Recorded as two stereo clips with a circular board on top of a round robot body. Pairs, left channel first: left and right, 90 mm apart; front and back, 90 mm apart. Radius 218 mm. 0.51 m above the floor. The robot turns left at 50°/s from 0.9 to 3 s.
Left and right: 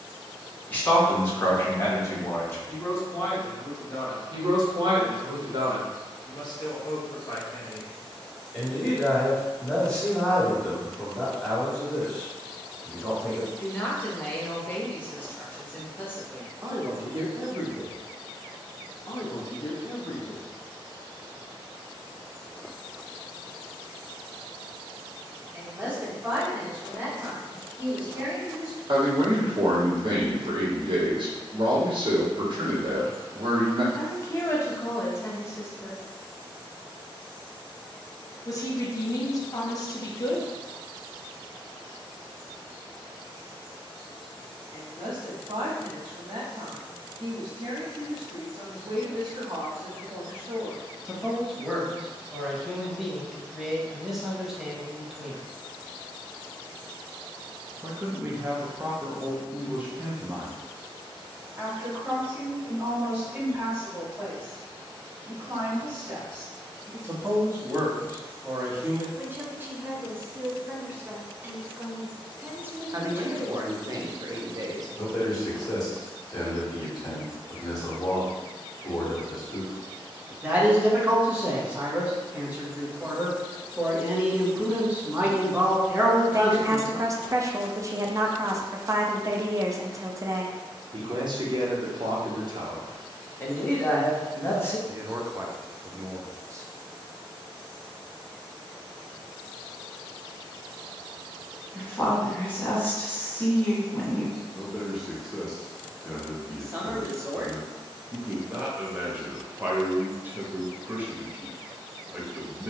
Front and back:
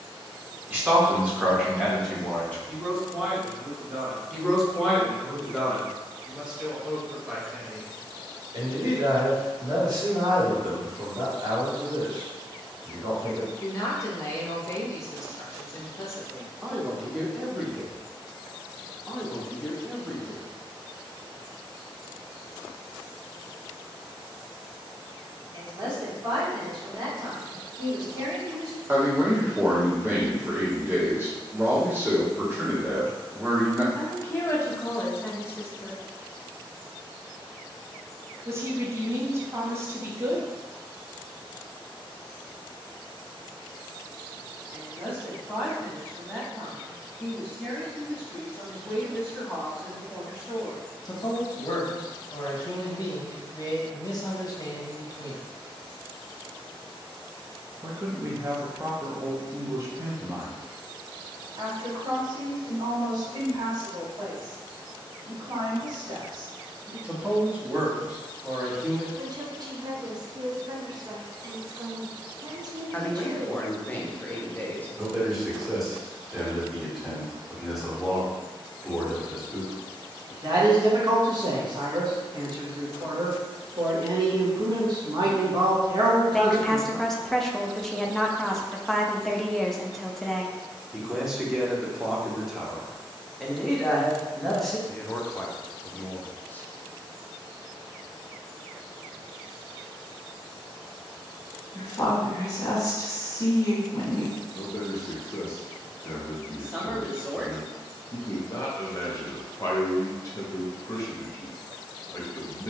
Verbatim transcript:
He stopped in his crouching attitude watch. He rose quietly and moved on. He rose quietly and moved on. You must still hope, replied Kennedy. Indeed, I have never seen either of them from that hour to this. Do you not think it? Do not delay and obey these instructions implicitly. I want to give everything. I want to give everything. And less than five minutes from that time, he was carrying his... Having waited for him in vain for eighty days, Raleigh sailed for Trinidad, where he met... I think Hero to college and his sister. Was he redeeming his promise to be good? And less than five minutes from that time, he was carried through the streets on his way to Mister Hawes at the corner store. Suppose words or a human being to create a misunderstanding between us. Why couldn't we have a proper old English pantomime? After crossing an almost impassable place, he climbed the steps. Suppose words or a human... The Chelsea had a steel thunderstorm and it's going to... Having waited for in vain for eight days. No better success than the attempt of Nessalon, Lord of the Spook. That is difficult to say, Cyrus, answered the reporter, for any imprudence might involve terrible consequences. They passed across the threshold which he had not crossed for five and thirty years until today. He glanced again at the clock in the tower. Indeed, I have never seen it or quite of New Orleans. Your father has asked to see you when you... No better success than the summer resort. You could not imagine a fiery tempered personage like the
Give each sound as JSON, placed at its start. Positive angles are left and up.
{"t": 0.7, "sound": "a man speaking", "azimuth_deg": 140, "distance_m": 1.2}
{"t": 2.7, "sound": "a man speaking", "azimuth_deg": 125, "distance_m": 1.4}
{"t": 4.3, "sound": "a man speaking", "azimuth_deg": -90, "distance_m": 1.2}
{"t": 6.3, "sound": "a man speaking", "azimuth_deg": 100, "distance_m": 1.1}
{"t": 8.5, "sound": "a man speaking", "azimuth_deg": 165, "distance_m": 1.8}
{"t": 13.6, "sound": "a woman speaking", "azimuth_deg": 30, "distance_m": 1.2}
{"t": 16.6, "sound": "a man speaking", "azimuth_deg": -105, "distance_m": 1.0}
{"t": 19.1, "sound": "a man speaking", "azimuth_deg": 90, "distance_m": 1.0}
{"t": 25.5, "sound": "a woman speaking", "azimuth_deg": -160, "distance_m": 1.9}
{"t": 28.9, "sound": "a man speaking", "azimuth_deg": -115, "distance_m": 1.3}
{"t": 34.0, "sound": "a woman speaking", "azimuth_deg": 45, "distance_m": 1.1}
{"t": 38.5, "sound": "a woman speaking", "azimuth_deg": 125, "distance_m": 1.0}
{"t": 44.7, "sound": "a woman speaking", "azimuth_deg": -100, "distance_m": 1.5}
{"t": 51.0, "sound": "a man speaking", "azimuth_deg": -5, "distance_m": 1.1}
{"t": 57.8, "sound": "a man speaking", "azimuth_deg": -150, "distance_m": 0.9}
{"t": 61.6, "sound": "a woman speaking", "azimuth_deg": -150, "distance_m": 1.9}
{"t": 67.0, "sound": "a man speaking", "azimuth_deg": -120, "distance_m": 1.2}
{"t": 69.2, "sound": "a woman speaking", "azimuth_deg": -155, "distance_m": 0.9}
{"t": 72.9, "sound": "a man speaking", "azimuth_deg": -65, "distance_m": 0.8}
{"t": 75.0, "sound": "a man speaking", "azimuth_deg": 95, "distance_m": 1.7}
{"t": 80.4, "sound": "a man speaking", "azimuth_deg": -160, "distance_m": 1.2}
{"t": 86.3, "sound": "a woman speaking", "azimuth_deg": -85, "distance_m": 0.7}
{"t": 90.9, "sound": "a man speaking", "azimuth_deg": -95, "distance_m": 1.0}
{"t": 93.4, "sound": "a man speaking", "azimuth_deg": 90, "distance_m": 1.1}
{"t": 94.9, "sound": "a man speaking", "azimuth_deg": -60, "distance_m": 0.7}
{"t": 101.8, "sound": "a woman speaking", "azimuth_deg": 25, "distance_m": 1.5}
{"t": 104.5, "sound": "a man speaking", "azimuth_deg": 5, "distance_m": 0.9}
{"t": 106.6, "sound": "a man speaking", "azimuth_deg": -110, "distance_m": 1.2}
{"t": 108.1, "sound": "a man speaking", "azimuth_deg": -30, "distance_m": 1.0}